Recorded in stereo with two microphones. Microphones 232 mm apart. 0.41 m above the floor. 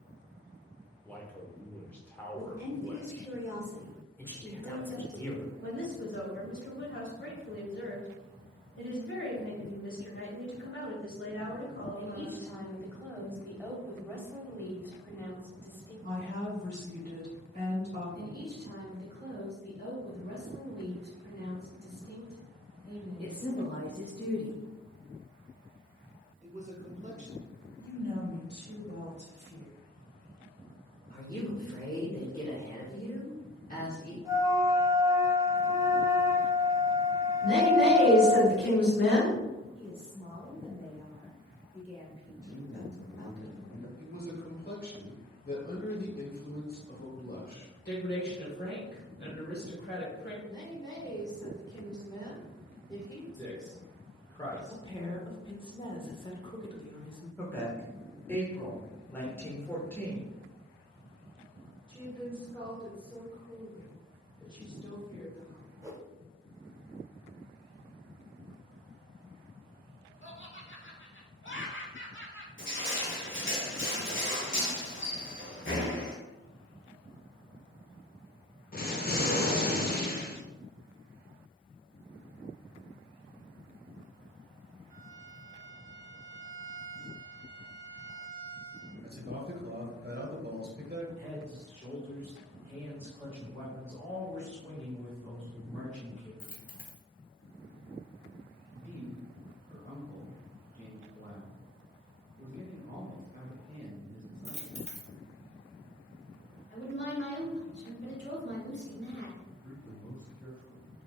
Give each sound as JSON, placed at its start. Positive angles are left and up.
{"t": 1.1, "sound": "a man speaking", "side_deg": 5, "distance_m": 0.9}
{"t": 2.4, "sound": "a woman speaking", "side_deg": -10, "distance_m": 1.0}
{"t": 4.2, "sound": "a man speaking", "side_deg": 10, "distance_m": 0.8}
{"t": 5.6, "sound": "a woman speaking", "side_deg": 55, "distance_m": 1.7}
{"t": 12.0, "sound": "a woman speaking", "side_deg": 10, "distance_m": 1.6}
{"t": 16.0, "sound": "a woman speaking", "side_deg": 40, "distance_m": 1.4}
{"t": 18.1, "sound": "a woman speaking", "side_deg": 40, "distance_m": 1.7}
{"t": 23.2, "sound": "a woman speaking", "side_deg": 35, "distance_m": 1.2}
{"t": 26.4, "sound": "a man speaking", "side_deg": -30, "distance_m": 0.9}
{"t": 27.8, "sound": "a woman speaking", "side_deg": 45, "distance_m": 1.6}
{"t": 31.1, "sound": "a woman speaking", "side_deg": 35, "distance_m": 1.2}
{"t": 34.2, "sound": "a flute", "side_deg": -15, "distance_m": 0.6}
{"t": 37.4, "sound": "a woman speaking", "side_deg": 55, "distance_m": 2.0}
{"t": 39.8, "sound": "a woman speaking", "side_deg": 25, "distance_m": 0.9}
{"t": 42.4, "sound": "a man speaking", "side_deg": 45, "distance_m": 1.9}
{"t": 44.0, "sound": "a man speaking", "side_deg": 35, "distance_m": 1.3}
{"t": 47.9, "sound": "a woman speaking", "side_deg": 40, "distance_m": 1.7}
{"t": 50.5, "sound": "a woman speaking", "side_deg": 15, "distance_m": 1.0}
{"t": 53.3, "sound": "a man speaking", "side_deg": 15, "distance_m": 1.2}
{"t": 54.7, "sound": "a woman speaking", "side_deg": 20, "distance_m": 0.8}
{"t": 57.4, "sound": "a woman speaking", "side_deg": 10, "distance_m": 0.8}
{"t": 61.9, "sound": "a woman speaking", "side_deg": 20, "distance_m": 1.2}
{"t": 65.8, "sound": "a whoosh", "side_deg": -10, "distance_m": 1.0}
{"t": 70.2, "sound": "laughter", "side_deg": 50, "distance_m": 1.1}
{"t": 72.6, "sound": "crushing", "side_deg": 50, "distance_m": 1.3}
{"t": 78.7, "sound": "an explosion", "side_deg": 40, "distance_m": 0.6}
{"t": 84.9, "sound": "a violin", "side_deg": -30, "distance_m": 1.3}
{"t": 89.0, "sound": "a man speaking", "side_deg": -40, "distance_m": 1.1}
{"t": 91.2, "sound": "a man speaking", "side_deg": 25, "distance_m": 1.6}
{"t": 96.4, "sound": "a dropped coin", "side_deg": 65, "distance_m": 0.7}
{"t": 98.7, "sound": "a man speaking", "side_deg": 30, "distance_m": 1.6}
{"t": 104.5, "sound": "a dropped coin", "side_deg": -25, "distance_m": 0.7}
{"t": 106.7, "sound": "a woman speaking", "side_deg": 45, "distance_m": 1.5}
{"t": 109.5, "sound": "a man speaking", "side_deg": 10, "distance_m": 1.9}